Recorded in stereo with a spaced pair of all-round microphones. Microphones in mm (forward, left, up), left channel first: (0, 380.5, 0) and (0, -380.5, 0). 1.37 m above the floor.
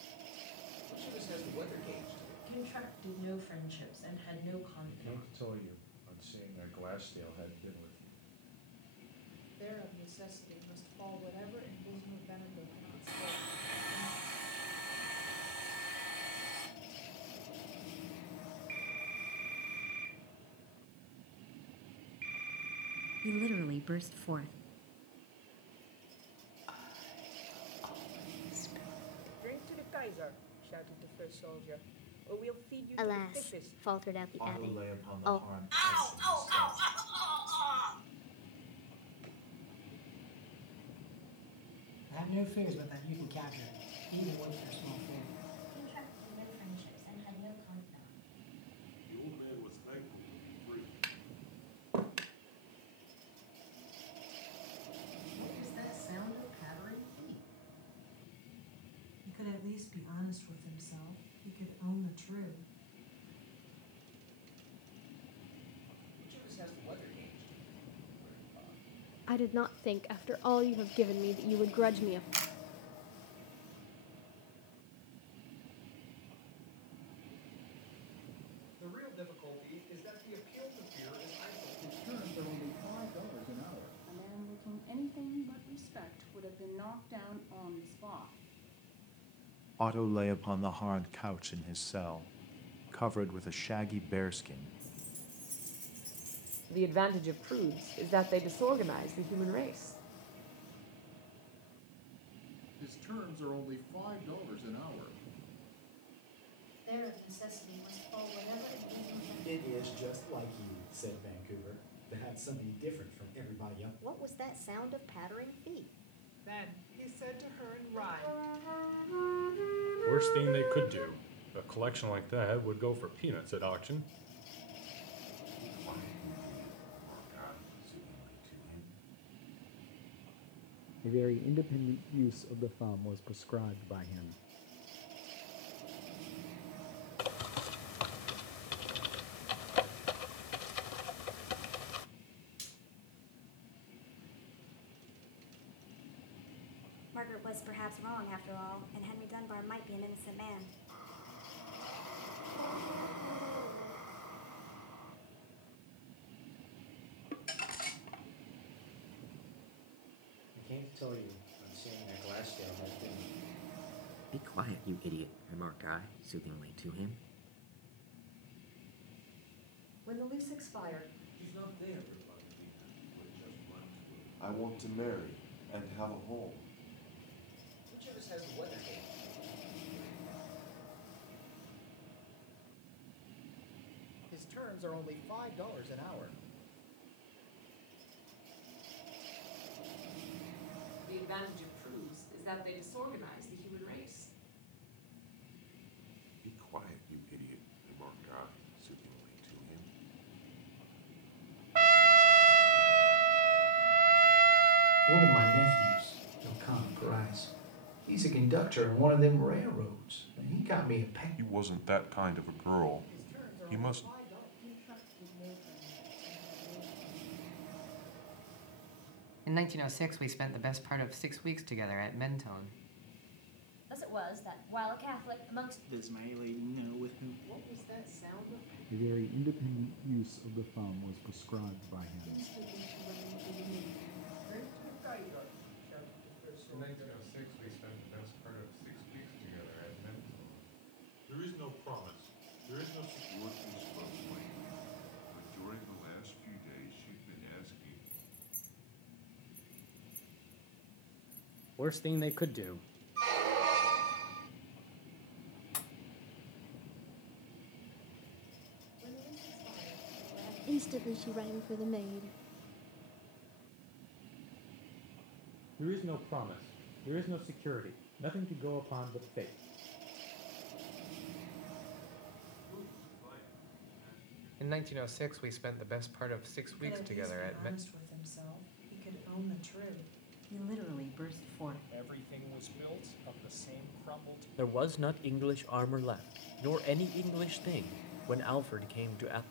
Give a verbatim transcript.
She just has the weather gauge. Contracted no friendships and had no confidence. I can tell you on seeing a Glassdale had been with me. There of necessity must fall whatever in bosom of Bendigo cannot stay. He literally burst forth. Drink to the Kaiser, shouted the first soldier. Or we'll feed you Alas, to the fishes. Faltered out the abbé. Lay upon the oh. Arm ow, ow, ow, ow, ow, ow. I have no fears but that you can capture it, even with your small fleet. He contracted no friendships and had no confidant. The old man was thankful to be free. What is that sound of pattering feet? He could at least be honest with himself. He could own the truth. I did not think, after all you have given me, that you would grudge me a... The real difficulty is that the appeal to fear is isolated. Terms are only five dollars an hour. A man looking anything but respect would have been knocked down on the spot. Otto lay upon the hard couch in his cell, covered with a shaggy bearskin. The advantage of prudes is that they disorganize the human race. His terms are only five dollars an hour. There of necessity must fall whatever it is. It is just like you, said Vancouver. That's something different from everybody else. What was that sound of pattering feet? Then he said to her in rhyme. Worst thing they could do. A collection like that would go for peanuts at auction. A very independent use of the thumb was prescribed by him. Margaret was perhaps wrong after all, and Henry Dunbar might be an innocent man. I can't tell you on seeing that Glassdale has been. Be quiet, you idiot, remarked I, soothingly to him. When the lease expired, he's not there, replied Lena. I want to marry and have a home. Which of us has the weather gauge? His terms are only five dollars an hour. The advantage of prudes is that they disorganize the human race. Be quiet, you idiot, remarked I, soothingly to him. One of my nephews, O'Connor Price, he's a conductor on one of them railroads, and he got me a pen. He wasn't that kind of a girl. He must... In nineteen oh six, we spent the best part of six weeks together at Mentone. Thus it was that, while a Catholic amongst... Does my lady know with whom... What was that sound of? A very independent use of the thumb was prescribed by him. In nineteen oh six, we spent the best part of six weeks together at Mentone. There is no promise. There is no security supposedly. But during the last few days, she's been asking... Worst thing they could do. Instantly she rang for the maid. There is no promise. There is no security. Nothing to go upon but faith. In nineteen oh six, we spent the best part of six weeks together at Met. With himself, he could own the truth. He literally burst forth. Everything was built of the same crumbled. There was not English armor left, nor any English thing, when Alfred came to Athens.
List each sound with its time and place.
0.9 s a man speaking: 85° right, 6 m
2.5 s a woman speaking: 30° right (ahead or behind), 5.5 m
4.9 s a man speaking: 45° right (ahead or behind), 1.7 m
9.6 s a woman speaking: 55° left (ahead or behind), 4 m
13.1 s a blender: 50° right (ahead or behind), 1.9 m
18.7 s a phone ringing: 65° right (ahead or behind), 3 m
23.2 s a woman speaking: 20° right (ahead or behind), 0.7 m
26.7 s whispering: 75° left (ahead or behind), 2.5 m
29.4 s a woman speaking: 60° right (ahead or behind), 1.2 m
33.0 s a woman speaking: 75° left (ahead or behind), 0.7 m
34.4 s a man speaking: 75° right (ahead or behind), 3 m
35.7 s a shout: 45° right (ahead or behind), 2.5 m
39.2 s a drawer: 55° right (ahead or behind), 4 m
42.1 s a man speaking: 35° left (ahead or behind), 3 m
45.7 s a woman speaking: 75° right (ahead or behind), 9 m
49.1 s a man speaking: 30° left (ahead or behind), 3.5 m
51.0 s tapping: 60° right (ahead or behind), 1.2 m
55.3 s a woman speaking: 15° right (ahead or behind), 6.5 m
59.2 s a woman speaking: 25° right (ahead or behind), 5.5 m
66.2 s a man speaking: 10° right (ahead or behind), 7 m
69.3 s a woman speaking: 70° left (ahead or behind), 0.5 m
72.3 s a camera shutter: 25° right (ahead or behind), 0.9 m
78.8 s a man speaking: 55° right (ahead or behind), 5 m
81.8 s a man speaking: 15° right (ahead or behind), 2 m
84.1 s a woman speaking: 5° right (ahead or behind), 3 m
89.8 s a man speaking: centre (ahead or behind), 0.6 m
94.8 s keys jangling: 30° right (ahead or behind), 6 m
96.7 s a woman speaking: 70° right (ahead or behind), 0.8 m
102.8 s a man speaking: 20° right (ahead or behind), 2.5 m
106.9 s a woman speaking: 25° right (ahead or behind), 7 m
109.5 s a man speaking: 90° right, 4.5 m
114.0 s a woman speaking: 80° right, 1.8 m
116.5 s a woman speaking: 75° right (ahead or behind), 2.5 m
118.0 s a flute: 65° right (ahead or behind), 2.5 m
120.1 s a man speaking: 65° right (ahead or behind), 1.3 m
125.6 s a man speaking: 75° right (ahead or behind), 8 m
131.0 s a man speaking: 70° left (ahead or behind), 0.6 m
137.2 s a bird: 55° left (ahead or behind), 0.6 m
142.6 s frying: 55° right (ahead or behind), 5 m
147.1 s a woman speaking: 80° left, 2.0 m
150.9 s breathing: 25° right (ahead or behind), 1.3 m
157.3 s crumpling: 10° left (ahead or behind), 1.0 m
160.6 s a man speaking: 80° right, 2.5 m
164.3 s a man speaking: 20° right (ahead or behind), 0.7 m
170.1 s a woman speaking: 20° right (ahead or behind), 5 m
171.4 s a man speaking: 55° right (ahead or behind), 3 m
174.4 s a man speaking: 10° left (ahead or behind), 3.5 m
177.9 s a man speaking: 15° right (ahead or behind), 6.5 m
184.3 s a man speaking: 60° left (ahead or behind), 1.6 m
191.0 s a woman speaking: 20° right (ahead or behind), 6.5 m
196.4 s a man speaking: 75° right (ahead or behind), 1.6 m
201.8 s a trumpet: 60° right (ahead or behind), 0.8 m
205.1 s a man speaking: 75° right (ahead or behind), 5.5 m
211.4 s a man speaking: 40° right (ahead or behind), 1.1 m
213.1 s a man speaking: 60° right (ahead or behind), 4.5 m
214.6 s a woman speaking: centre (ahead or behind), 3.5 m
219.5 s a man speaking: 30° right (ahead or behind), 1.1 m
223.9 s a woman speaking: 35° left (ahead or behind), 2 m
225.9 s a man speaking: 25° right (ahead or behind), 1.4 m
227.4 s a woman speaking: 85° right, 4 m
228.9 s a man speaking: 30° right (ahead or behind), 0.8 m
232.3 s a woman speaking: 80° right, 3 m
234.5 s a woman speaking: 20° right (ahead or behind), 6.5 m
236.7 s a man speaking: 40° right (ahead or behind), 4.5 m
241.3 s a man speaking: 75° right (ahead or behind), 5.5 m
243.3 s a man speaking: 25° left (ahead or behind), 2.5 m
248.1 s keys jangling: centre (ahead or behind), 0.9 m
251.8 s a man speaking: 5° left (ahead or behind), 0.5 m
253.2 s a squeak: 50° right (ahead or behind), 0.5 m
255.7 s a pop: 50° left (ahead or behind), 0.6 m
259.0 s a woman speaking: 65° right (ahead or behind), 8 m
260.7 s a woman speaking: centre (ahead or behind), 0.9 m
265.8 s a man speaking: 10° right (ahead or behind), 1.4 m
272.6 s a man speaking: 75° right (ahead or behind), 8 m
274.6 s a man speaking: 55° right (ahead or behind), 1.2 m
276.7 s a woman speaking: 55° right (ahead or behind), 3.5 m
280.5 s a woman speaking: centre (ahead or behind), 2.5 m
281.9 s a man speaking: 40° left (ahead or behind), 1.5 m
284.6 s a man speaking: 60° left (ahead or behind), 0.7 m